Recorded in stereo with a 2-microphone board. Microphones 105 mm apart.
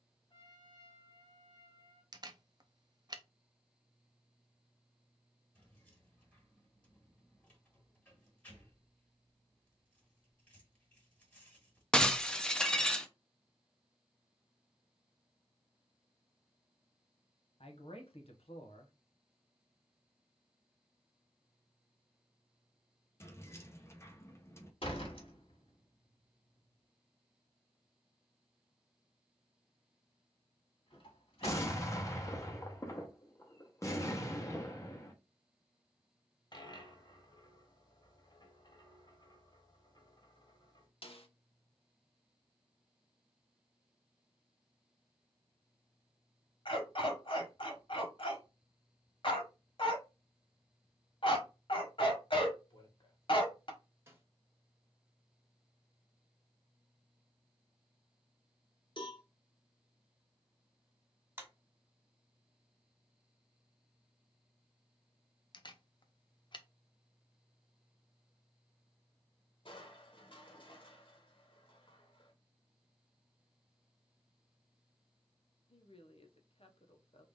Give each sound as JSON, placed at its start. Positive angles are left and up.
{"t": 0.3, "sound": "a trumpet", "side_deg": 45, "distance_m": 1.1}
{"t": 2.1, "sound": "a camera shutter", "side_deg": -40, "distance_m": 0.6}
{"t": 5.5, "sound": "keys jangling", "side_deg": 15, "distance_m": 2.0}
{"t": 11.9, "sound": "breaking glass", "side_deg": 5, "distance_m": 0.6}
{"t": 17.6, "sound": "a man speaking", "side_deg": 70, "distance_m": 1.1}
{"t": 23.2, "sound": "keys jangling", "side_deg": 25, "distance_m": 0.7}
{"t": 24.8, "sound": "a door slam", "side_deg": 60, "distance_m": 1.6}
{"t": 31.4, "sound": "an explosion", "side_deg": 30, "distance_m": 0.9}
{"t": 36.5, "sound": "a dropped coin", "side_deg": 40, "distance_m": 1.8}
{"t": 41.0, "sound": "a snare drum", "side_deg": 65, "distance_m": 0.9}
{"t": 46.6, "sound": "a dog barking", "side_deg": 55, "distance_m": 1.3}
{"t": 52.7, "sound": "a man speaking", "side_deg": 40, "distance_m": 1.4}
{"t": 54.1, "sound": "a snare drum", "side_deg": -25, "distance_m": 1.5}
{"t": 59.0, "sound": "a cowbell", "side_deg": 50, "distance_m": 0.9}
{"t": 61.4, "sound": "a clap", "side_deg": -20, "distance_m": 1.5}
{"t": 65.5, "sound": "a camera shutter", "side_deg": 50, "distance_m": 0.6}
{"t": 69.7, "sound": "crushing", "side_deg": 55, "distance_m": 1.1}
{"t": 75.7, "sound": "a woman speaking", "side_deg": 65, "distance_m": 0.8}